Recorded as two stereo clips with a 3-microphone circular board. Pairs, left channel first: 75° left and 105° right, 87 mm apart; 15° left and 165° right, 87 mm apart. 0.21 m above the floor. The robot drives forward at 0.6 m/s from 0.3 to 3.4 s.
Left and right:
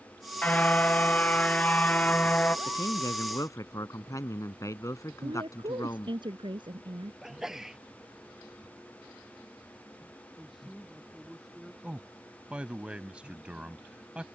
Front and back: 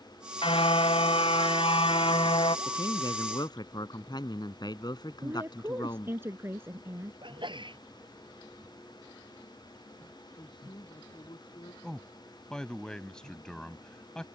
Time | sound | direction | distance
0.4 | a car horn | straight ahead | ?
2.7 | a man speaking | 25° left | ?
5.2 | a woman speaking | 105° right | ?
7.2 | a sneeze | 170° left | ?
10.4 | a man speaking | 15° right | ?
11.8 | a man speaking | 50° right | ?